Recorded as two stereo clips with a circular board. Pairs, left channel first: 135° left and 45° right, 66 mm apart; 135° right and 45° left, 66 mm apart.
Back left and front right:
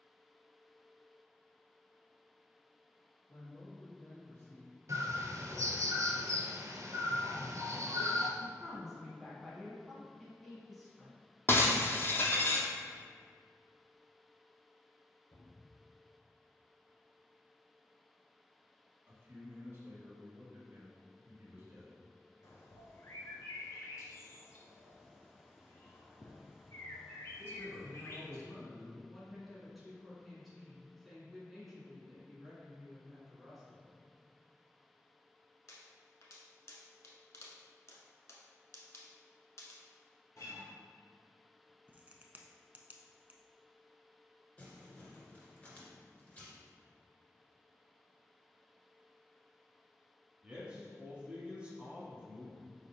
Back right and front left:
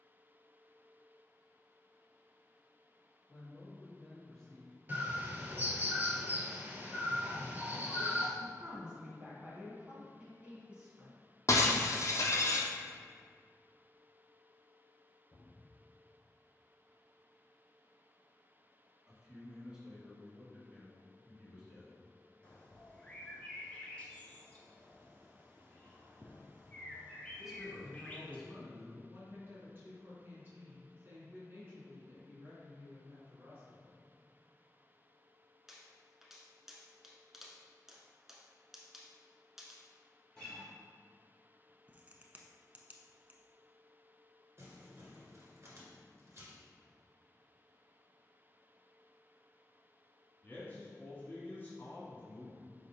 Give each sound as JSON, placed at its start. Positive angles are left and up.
{"t": 3.3, "sound": "a man speaking", "azimuth_deg": 125, "distance_m": 1.9}
{"t": 4.9, "sound": "a bird", "azimuth_deg": -15, "distance_m": 0.6}
{"t": 8.4, "sound": "a woman speaking", "azimuth_deg": 55, "distance_m": 1.0}
{"t": 11.5, "sound": "breaking glass", "azimuth_deg": -175, "distance_m": 0.7}
{"t": 15.3, "sound": "a cupboard door", "azimuth_deg": 150, "distance_m": 1.8}
{"t": 19.1, "sound": "a man speaking", "azimuth_deg": -30, "distance_m": 1.6}
{"t": 22.4, "sound": "a bird", "azimuth_deg": 160, "distance_m": 0.7}
{"t": 27.4, "sound": "a man speaking", "azimuth_deg": 135, "distance_m": 1.6}
{"t": 29.1, "sound": "a woman speaking", "azimuth_deg": 45, "distance_m": 1.9}
{"t": 35.7, "sound": "a pop", "azimuth_deg": 130, "distance_m": 0.7}
{"t": 40.4, "sound": "a guitar", "azimuth_deg": 145, "distance_m": 1.6}
{"t": 41.9, "sound": "a crack", "azimuth_deg": 0, "distance_m": 0.5}
{"t": 44.6, "sound": "crumpling", "azimuth_deg": 75, "distance_m": 1.8}
{"t": 50.4, "sound": "a man speaking", "azimuth_deg": -100, "distance_m": 1.8}